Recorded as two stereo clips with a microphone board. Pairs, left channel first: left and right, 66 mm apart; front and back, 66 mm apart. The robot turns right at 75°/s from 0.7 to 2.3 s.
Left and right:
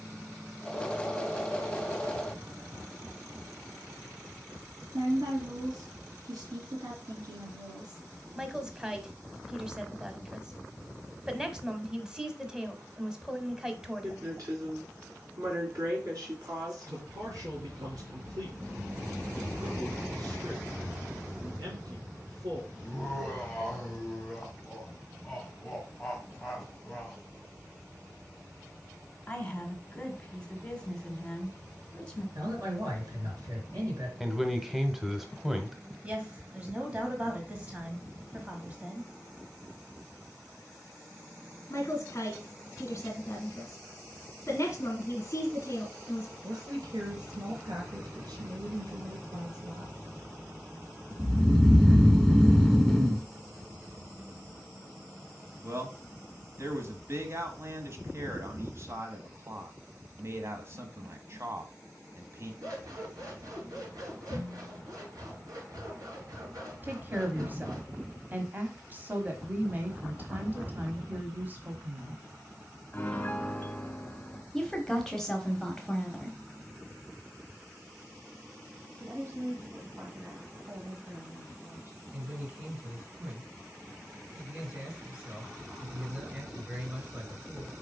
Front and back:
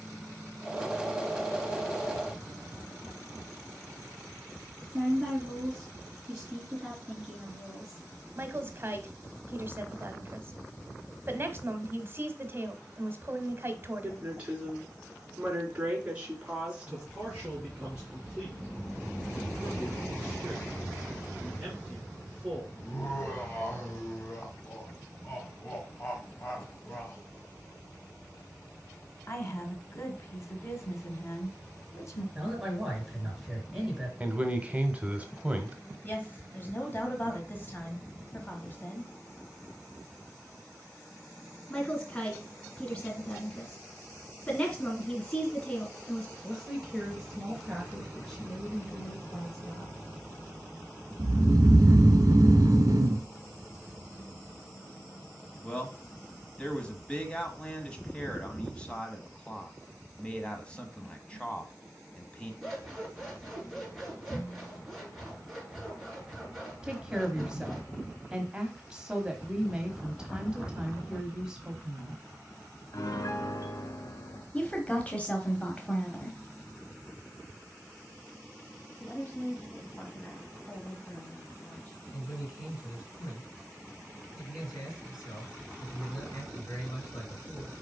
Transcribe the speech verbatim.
Learn by rules to speak without thinking of rules. Michael's kite, Peter said without interest. But next moment he had seized the tail and was pulling the kite toward him. Hypnotism, muttered Drake as she paused. The partial becomes complete. The perfect strict. The empty, full. I have a good piece of business in hand. Now that my wife had not fared any better. And when he came to this point... Yes, there's no doubt about it this time, her father said. Michael's kite, Peter said without interest. But next moment he had seized the tail and was closely carried small package which she laid in Julia Cloud's lap. Well, there was a big outlandish parrot on each side of the clock, made out of something like chalk and paint. Take care of yourself and act so that we may from time to time hear you spoken of. You forgot yourself in thought for another. The others moved to the clock and holding for another. And when he came to this point, he began to ask himself if he had not acted very much like a fool.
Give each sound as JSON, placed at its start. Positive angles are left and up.
{"t": 4.9, "sound": "a woman speaking", "azimuth_deg": -105, "distance_m": 3.0}
{"t": 8.3, "sound": "a woman speaking", "azimuth_deg": -160, "distance_m": 1.1}
{"t": 14.0, "sound": "a woman speaking", "azimuth_deg": -110, "distance_m": 3.5}
{"t": 16.9, "sound": "a man speaking", "azimuth_deg": -100, "distance_m": 3.0}
{"t": 22.8, "sound": "laughter", "azimuth_deg": 5, "distance_m": 1.9}
{"t": 29.3, "sound": "a woman speaking", "azimuth_deg": 20, "distance_m": 1.8}
{"t": 32.4, "sound": "a man speaking", "azimuth_deg": -95, "distance_m": 4.5}
{"t": 34.2, "sound": "a man speaking", "azimuth_deg": -165, "distance_m": 1.0}
{"t": 36.0, "sound": "a woman speaking", "azimuth_deg": -35, "distance_m": 1.8}
{"t": 41.7, "sound": "a woman speaking", "azimuth_deg": 55, "distance_m": 1.7}
{"t": 46.4, "sound": "a woman speaking", "azimuth_deg": -85, "distance_m": 4.0}
{"t": 51.2, "sound": "snoring", "azimuth_deg": 180, "distance_m": 0.7}
{"t": 55.6, "sound": "a man speaking", "azimuth_deg": -70, "distance_m": 1.4}
{"t": 62.6, "sound": "scissors", "azimuth_deg": -90, "distance_m": 4.0}
{"t": 66.8, "sound": "a woman speaking", "azimuth_deg": -115, "distance_m": 1.2}
{"t": 72.9, "sound": "a piano", "azimuth_deg": 25, "distance_m": 0.6}
{"t": 74.5, "sound": "a woman speaking", "azimuth_deg": 20, "distance_m": 1.0}
{"t": 79.0, "sound": "a woman speaking", "azimuth_deg": -50, "distance_m": 1.4}
{"t": 82.1, "sound": "a man speaking", "azimuth_deg": -20, "distance_m": 4.0}